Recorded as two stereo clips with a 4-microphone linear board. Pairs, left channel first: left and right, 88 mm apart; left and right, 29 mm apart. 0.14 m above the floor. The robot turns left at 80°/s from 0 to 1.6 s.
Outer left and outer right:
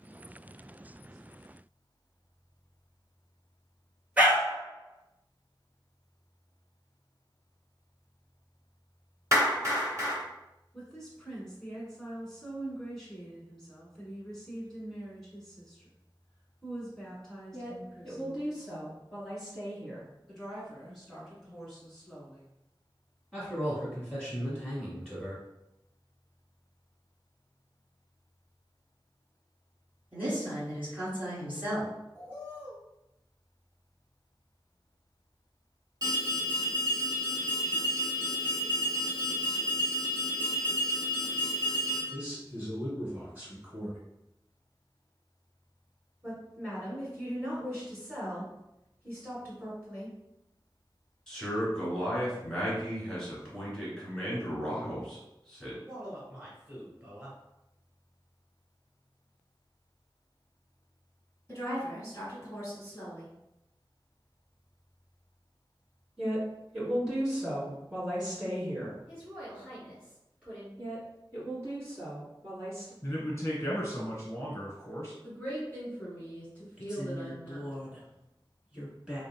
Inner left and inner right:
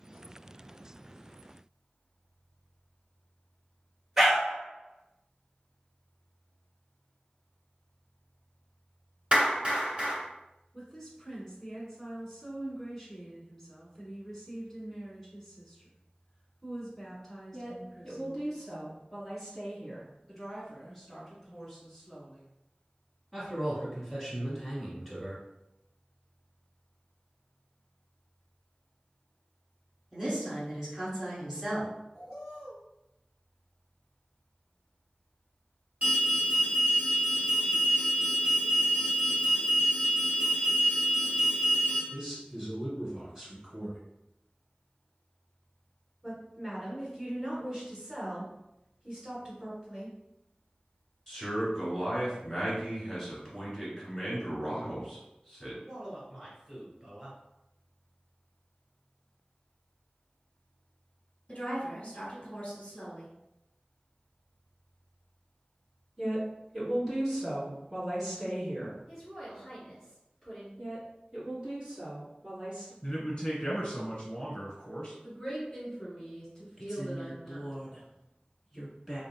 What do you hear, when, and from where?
4.2 s a dog barking: 15° right (ahead or behind), 0.8 m
9.3 s a clap: 35° right (ahead or behind), 1.3 m
10.7 s a woman speaking: 5° left (ahead or behind), 1.0 m
17.5 s a woman speaking: 5° right (ahead or behind), 1.7 m
20.3 s a woman speaking: centre (ahead or behind), 1.8 m
23.3 s a man speaking: centre (ahead or behind), 1.1 m
30.1 s a woman speaking: 20° right (ahead or behind), 1.9 m
32.1 s a bird: 25° right (ahead or behind), 1.7 m
36.0 s an alarm: 45° right (ahead or behind), 1.7 m
42.1 s a man speaking: 20° right (ahead or behind), 1.7 m
46.2 s a woman speaking: 25° right (ahead or behind), 1.7 m
51.3 s a man speaking: 5° left (ahead or behind), 1.4 m
55.9 s a man speaking: 15° right (ahead or behind), 1.2 m
61.5 s a woman speaking: 25° left (ahead or behind), 1.1 m
66.2 s a woman speaking: 10° right (ahead or behind), 1.9 m
69.1 s a woman speaking: 15° right (ahead or behind), 1.7 m
70.8 s a woman speaking: 30° right (ahead or behind), 1.8 m
73.0 s a man speaking: 30° left (ahead or behind), 1.6 m
75.2 s a woman speaking: 15° left (ahead or behind), 1.5 m
76.8 s a woman speaking: 10° right (ahead or behind), 1.2 m